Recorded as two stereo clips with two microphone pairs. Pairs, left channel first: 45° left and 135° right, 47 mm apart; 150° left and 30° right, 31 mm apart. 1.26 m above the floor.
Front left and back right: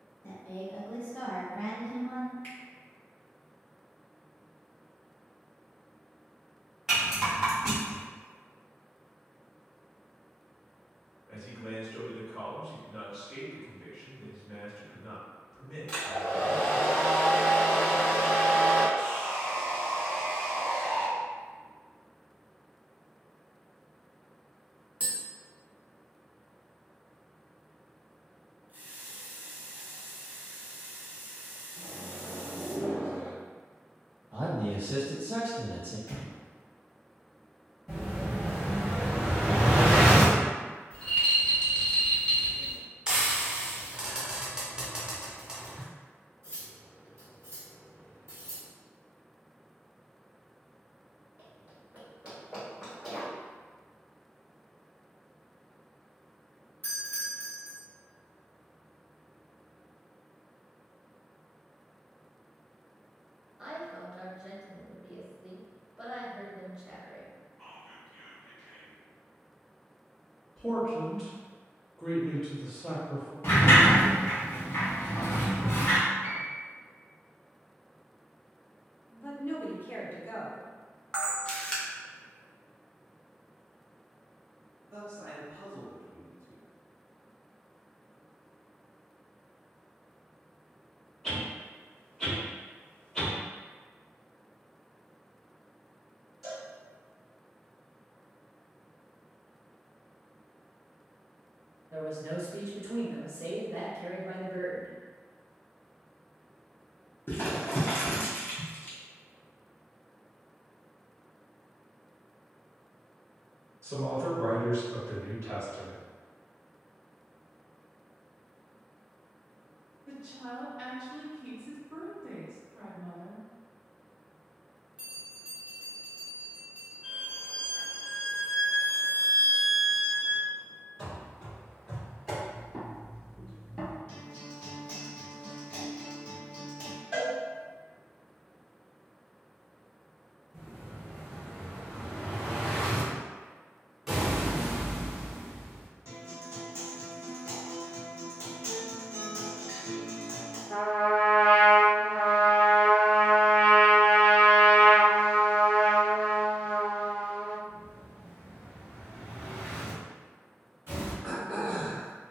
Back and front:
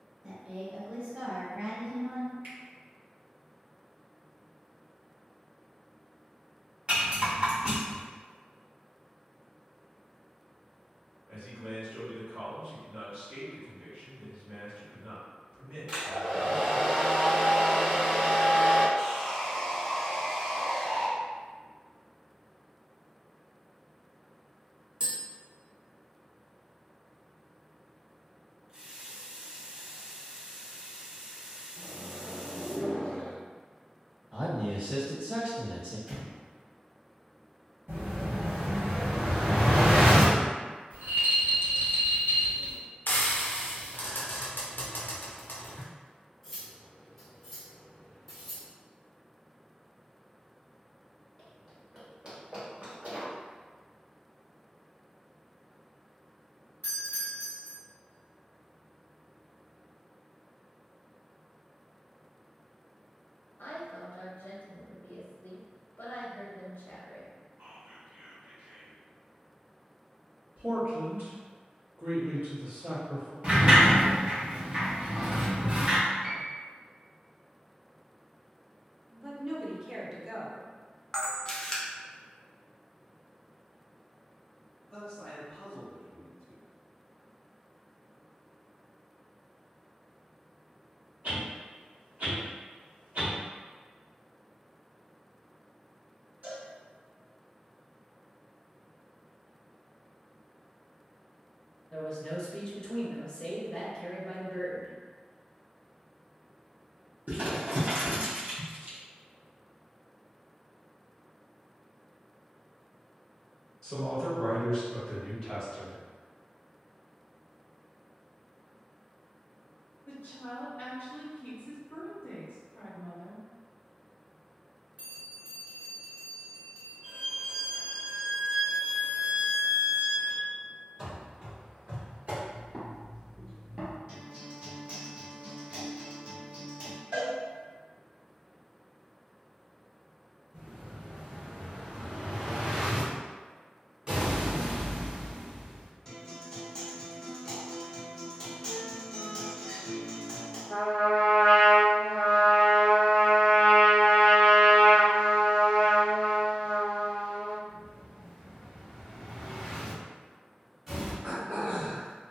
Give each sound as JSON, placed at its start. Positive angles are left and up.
{"t": 0.2, "sound": "a woman speaking", "azimuth_deg": 45, "distance_m": 0.6}
{"t": 2.4, "sound": "a finger snap", "azimuth_deg": -15, "distance_m": 1.3}
{"t": 6.9, "sound": "a rattle", "azimuth_deg": -55, "distance_m": 1.1}
{"t": 11.3, "sound": "a man speaking", "azimuth_deg": -40, "distance_m": 1.4}
{"t": 15.9, "sound": "a hair dryer", "azimuth_deg": 0, "distance_m": 1.1}
{"t": 19.0, "sound": "sawing", "azimuth_deg": -135, "distance_m": 1.2}
{"t": 25.0, "sound": "tapping", "azimuth_deg": -80, "distance_m": 0.8}
{"t": 28.7, "sound": "a running tap", "azimuth_deg": -90, "distance_m": 0.6}
{"t": 31.8, "sound": "a microwave", "azimuth_deg": -160, "distance_m": 0.7}
{"t": 34.3, "sound": "a man speaking", "azimuth_deg": -90, "distance_m": 1.2}
{"t": 36.1, "sound": "an explosion", "azimuth_deg": 45, "distance_m": 0.7}
{"t": 37.9, "sound": "an explosion", "azimuth_deg": -45, "distance_m": 1.5}
{"t": 40.9, "sound": "a rattle", "azimuth_deg": -25, "distance_m": 0.6}
{"t": 43.1, "sound": "frying", "azimuth_deg": 150, "distance_m": 0.6}
{"t": 46.4, "sound": "cutlery clinking", "azimuth_deg": -130, "distance_m": 1.4}
{"t": 51.4, "sound": "running footsteps", "azimuth_deg": -130, "distance_m": 1.5}
{"t": 56.8, "sound": "a doorbell", "azimuth_deg": -5, "distance_m": 1.4}
{"t": 63.6, "sound": "a woman speaking", "azimuth_deg": 150, "distance_m": 0.8}
{"t": 67.6, "sound": "whispering", "azimuth_deg": -35, "distance_m": 1.5}
{"t": 70.6, "sound": "a man speaking", "azimuth_deg": -40, "distance_m": 1.1}
{"t": 73.4, "sound": "a sliding door", "azimuth_deg": 10, "distance_m": 0.9}
{"t": 76.2, "sound": "a piano", "azimuth_deg": -125, "distance_m": 0.6}
{"t": 79.1, "sound": "a woman speaking", "azimuth_deg": 40, "distance_m": 0.6}
{"t": 81.1, "sound": "a camera shutter", "azimuth_deg": 100, "distance_m": 0.6}
{"t": 84.9, "sound": "a man speaking", "azimuth_deg": -120, "distance_m": 0.8}
{"t": 91.2, "sound": "a whoosh", "azimuth_deg": -35, "distance_m": 1.3}
{"t": 96.4, "sound": "a cowbell", "azimuth_deg": -45, "distance_m": 1.9}
{"t": 101.9, "sound": "a man speaking", "azimuth_deg": -145, "distance_m": 0.9}
{"t": 107.3, "sound": "crumpling", "azimuth_deg": 0, "distance_m": 0.7}
{"t": 113.8, "sound": "a man speaking", "azimuth_deg": -125, "distance_m": 1.2}
{"t": 120.1, "sound": "a woman speaking", "azimuth_deg": 145, "distance_m": 0.7}
{"t": 125.0, "sound": "a bell", "azimuth_deg": -65, "distance_m": 0.8}
{"t": 127.0, "sound": "a violin", "azimuth_deg": -95, "distance_m": 1.5}
{"t": 131.0, "sound": "running footsteps", "azimuth_deg": -15, "distance_m": 1.2}
{"t": 132.4, "sound": "footsteps", "azimuth_deg": 180, "distance_m": 1.3}
{"t": 134.1, "sound": "a guitar", "azimuth_deg": -10, "distance_m": 1.4}
{"t": 137.1, "sound": "a cowbell", "azimuth_deg": -70, "distance_m": 1.0}
{"t": 140.5, "sound": "an explosion", "azimuth_deg": -55, "distance_m": 0.9}
{"t": 146.1, "sound": "a guitar", "azimuth_deg": -145, "distance_m": 0.8}
{"t": 150.7, "sound": "a trumpet", "azimuth_deg": 105, "distance_m": 0.6}
{"t": 157.7, "sound": "an explosion", "azimuth_deg": -105, "distance_m": 1.4}
{"t": 161.2, "sound": "throat clearing", "azimuth_deg": -60, "distance_m": 1.1}